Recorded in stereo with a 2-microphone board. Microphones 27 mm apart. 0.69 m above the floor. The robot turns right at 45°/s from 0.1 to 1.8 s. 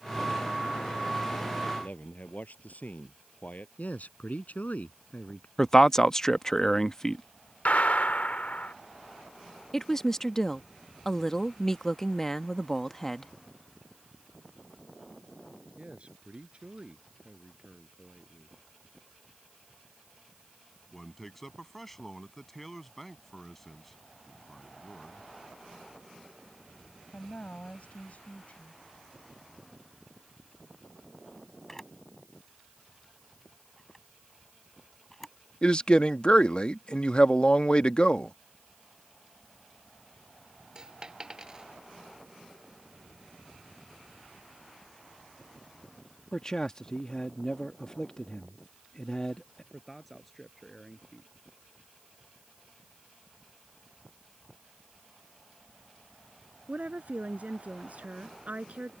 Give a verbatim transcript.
Eleven had watched the scene. Quiet. Yes, pretty chilly. Her thoughts outstripped her erring feet. It was Mister Dill, a little, meek-looking man with a bald head. Yes, pretty chilly, I returned politely. One takes up a fresh loan at the Taylor's Bank, for instance. And now, as to his future. It is getting very late, and you have a long way to go. Her chastity had never afflicted him. It had... Her thoughts outstripped her erring feet. Whatever feelings influenced her, I cared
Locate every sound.
1.8 s a man speaking: 70° left (ahead or behind)
3.8 s a man speaking: 70° left (ahead or behind)
5.6 s a man speaking: 20° left (ahead or behind)
7.7 s a gunshot: 65° left (ahead or behind)
9.7 s a woman speaking: 15° left (ahead or behind)
15.8 s a man speaking: 50° right (ahead or behind)
20.9 s a man speaking: 5° left (ahead or behind)
27.1 s a woman speaking: 65° left (ahead or behind)
31.7 s a camera shutter: 15° left (ahead or behind)
35.6 s a man speaking: 35° left (ahead or behind)
40.8 s a dropped coin: 25° right (ahead or behind)
46.3 s a man speaking: 25° left (ahead or behind)
49.7 s a man speaking: 5° left (ahead or behind)
56.7 s a woman speaking: 60° right (ahead or behind)